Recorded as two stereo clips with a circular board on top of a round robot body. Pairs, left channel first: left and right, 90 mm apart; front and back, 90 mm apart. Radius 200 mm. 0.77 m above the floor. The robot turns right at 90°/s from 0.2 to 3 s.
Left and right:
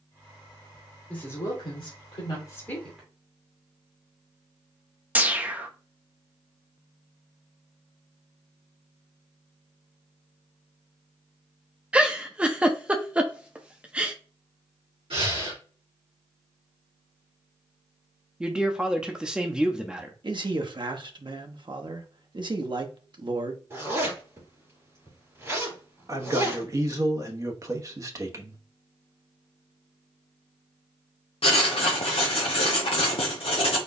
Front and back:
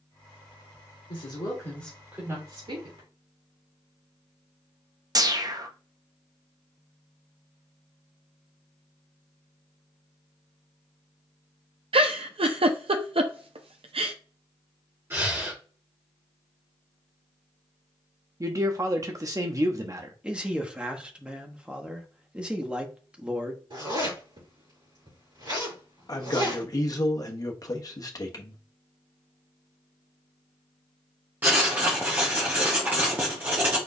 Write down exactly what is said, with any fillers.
Missus Wilkins could not speak. Your dear father took the same view of the matter. Is he a fast man, Father? Is he like Lord? I've got your easel and your place is taken.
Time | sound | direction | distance
1.1 | a woman speaking | 15° left | 2.5 m
5.2 | a whoosh | 155° right | 0.9 m
11.9 | a giggle | 170° right | 0.6 m
15.1 | breathing | 115° right | 2.5 m
18.4 | a man speaking | 165° right | 1.0 m
20.2 | a man speaking | 105° right | 1.2 m
23.7 | a zipper | 155° right | 3.5 m
26.1 | a man speaking | 40° right | 1.1 m
31.4 | writing | 110° left | 0.6 m